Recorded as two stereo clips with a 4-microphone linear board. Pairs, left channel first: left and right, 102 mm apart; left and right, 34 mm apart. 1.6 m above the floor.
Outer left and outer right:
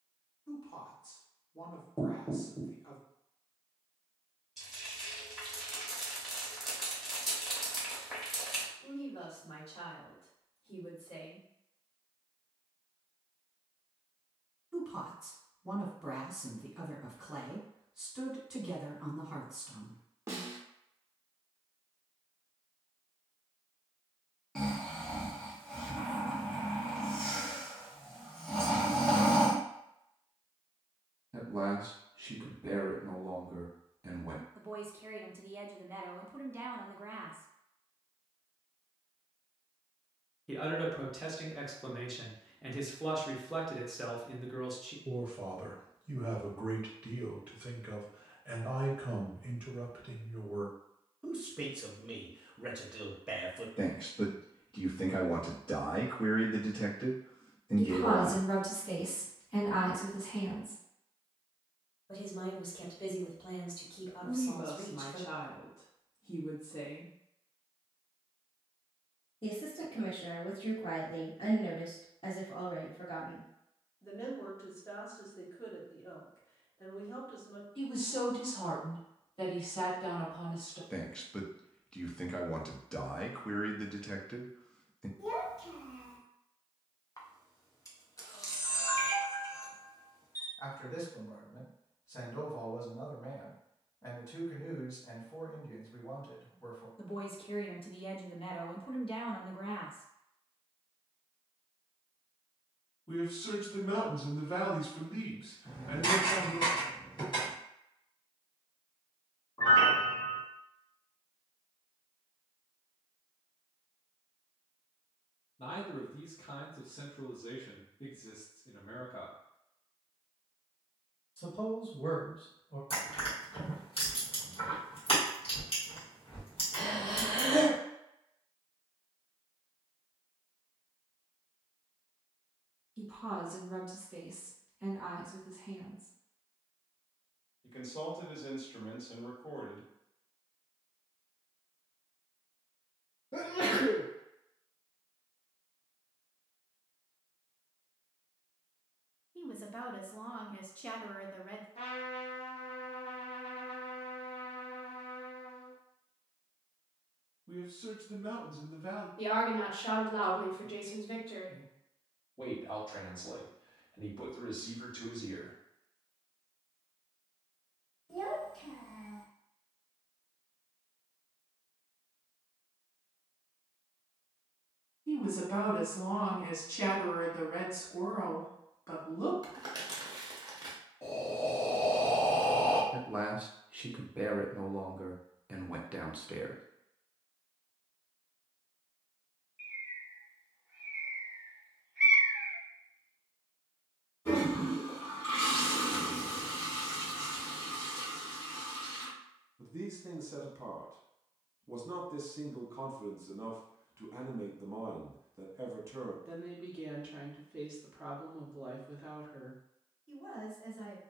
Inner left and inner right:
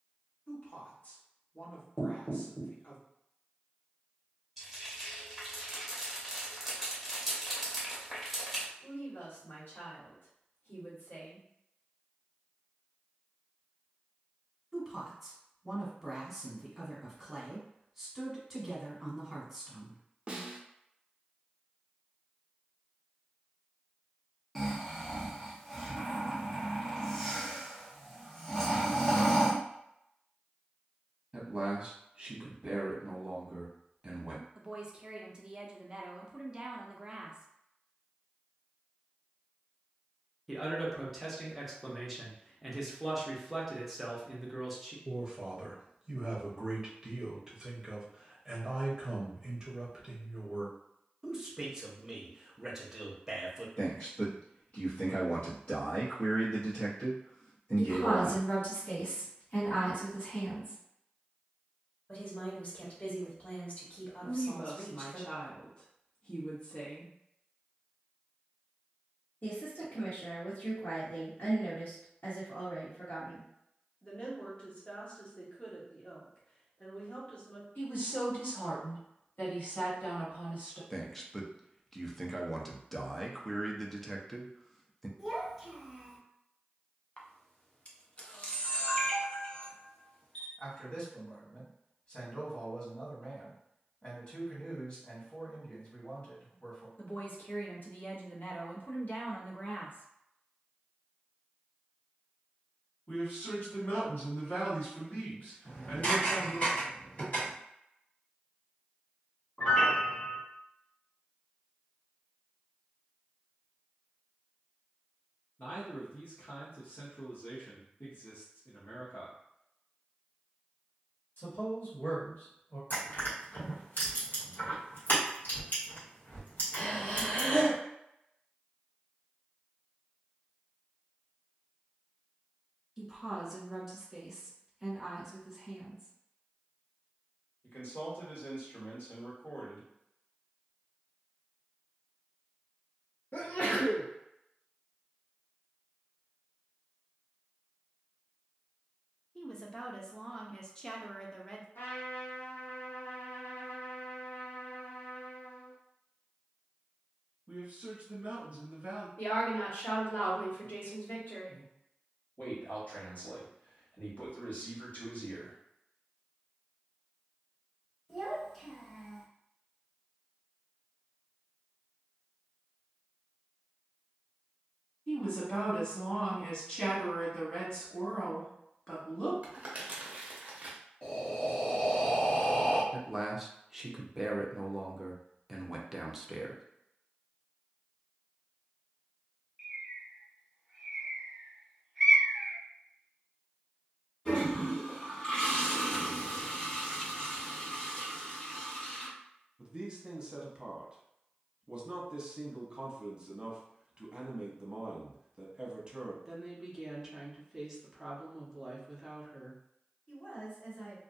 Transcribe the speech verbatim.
two pots, one of brass, the other. "Leave us, my child," he would say. Two pots, one of brass and the other of clay, stood together on the hearthstone. At last she could bear it no longer and went. The boys carried him to the edge of the meadow and put him down on the grass. He uttered a protesting exclamation, and his flush reflected itself in the girl's cheek. "Poor father, you have a great deal to think of, and I come interrupting your work." "Who speaks of me, wretched little barefoot?" "Thanks, but do you think I want to die?" queried the detective. And he paused and rubbed his face and eyes with his hands. But his mind was kept busy with plans to keep out of Saul's reach. "Leave us, my child," he would say. The assistant commissioner withdrew quietly, unnoticed, as if already forgotten. The men worked as fast as they could at the elk, and we helped as much. He was so disheartened that he sat down upon a stone. "Thanks, but do you think I want to die?" queried the detective. And your turn. After this bombardment, Sandoval was another man, and the two canoes and four Indians we wanted were for. The boys carried him to the edge of the meadow and put him down on the grass. "We have searched the mountains and the valleys for leaves, and we found no." Neither of these kinds of centralization exists in America. Suppose words or He paused and rubbed his face and eyes with his hands. He consulted his instruments and recorded. He was about as long as Chatterer the Red. "We have searched the mountains and the valleys." The Argonauts shouted loudly for Jason's victory. "Wait, I'll translate." And he put the receiver to his ear. Your turn. He was about as long as Chatterer the Red Squirrel, but look. At last she could bear it no longer and went downstairs. With these things set apart, was not this single confidence enough to animate the mind that ever turned? Then they began trying to face the problem of life without her. He was, as I have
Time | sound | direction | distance
0.5 | a woman speaking | 45° left (ahead or behind) | 1.1 m
2.0 | knocking | 5° left (ahead or behind) | 0.9 m
4.6 | frying | centre (ahead or behind) | 0.9 m
8.8 | a woman speaking | 75° left (ahead or behind) | 1.4 m
14.7 | a woman speaking | 5° right (ahead or behind) | 1.2 m
20.3 | a snare drum | 30° right (ahead or behind) | 0.7 m
24.6 | snoring | 10° left (ahead or behind) | 0.7 m
31.3 | a man speaking | 25° right (ahead or behind) | 0.7 m
34.5 | a woman speaking | 25° right (ahead or behind) | 0.5 m
40.5 | a man speaking | centre (ahead or behind) | 0.7 m
45.0 | a man speaking | 15° right (ahead or behind) | 0.7 m
51.2 | a man speaking | 10° right (ahead or behind) | 0.7 m
53.8 | a man speaking | 55° left (ahead or behind) | 0.8 m
57.8 | a woman speaking | 65° left (ahead or behind) | 1.7 m
62.1 | a woman speaking | 40° left (ahead or behind) | 1.4 m
64.2 | a woman speaking | 35° left (ahead or behind) | 0.7 m
69.4 | a woman speaking | 65° left (ahead or behind) | 1.0 m
74.0 | a woman speaking | 30° left (ahead or behind) | 1.0 m
77.8 | a woman speaking | 65° left (ahead or behind) | 1.6 m
80.9 | a man speaking | 10° left (ahead or behind) | 0.5 m
85.2 | a child speaking | centre (ahead or behind) | 1.0 m
87.2 | a camera shutter | 35° left (ahead or behind) | 0.6 m
90.6 | a man speaking | 35° left (ahead or behind) | 1.5 m
97.0 | a woman speaking | 65° left (ahead or behind) | 0.7 m
103.1 | a man speaking | 75° left (ahead or behind) | 1.5 m
105.7 | dishes clattering | 50° left (ahead or behind) | 1.5 m
109.6 | a piano | 40° left (ahead or behind) | 1.9 m
115.6 | a man speaking | 70° left (ahead or behind) | 0.8 m
121.4 | a man speaking | 65° left (ahead or behind) | 1.2 m
122.9 | crushing | 70° left (ahead or behind) | 1.2 m
126.7 | breathing | 55° left (ahead or behind) | 1.9 m
133.0 | a woman speaking | 10° right (ahead or behind) | 1.3 m
137.6 | a man speaking | 65° left (ahead or behind) | 1.4 m
143.3 | a sneeze | 65° left (ahead or behind) | 0.7 m
149.3 | a woman speaking | 15° left (ahead or behind) | 0.6 m
151.8 | a trumpet | 80° left | 0.6 m
157.5 | a man speaking | 50° right (ahead or behind) | 1.0 m
159.2 | a woman speaking | 75° left (ahead or behind) | 1.3 m
162.4 | a man speaking | 55° left (ahead or behind) | 1.4 m
168.1 | a child speaking | 5° left (ahead or behind) | 1.1 m
175.1 | a woman speaking | 25° left (ahead or behind) | 1.3 m
179.4 | crumpling | 45° right (ahead or behind) | 0.7 m
181.0 | breathing | 25° left (ahead or behind) | 0.8 m
182.9 | a man speaking | 10° right (ahead or behind) | 0.5 m
189.6 | a bird | centre (ahead or behind) | 1.4 m
194.2 | a toilet flushing | 25° left (ahead or behind) | 1.3 m
199.6 | a man speaking | 30° right (ahead or behind) | 0.8 m
206.2 | a woman speaking | 15° right (ahead or behind) | 0.9 m
210.1 | a woman speaking | 60° left (ahead or behind) | 1.6 m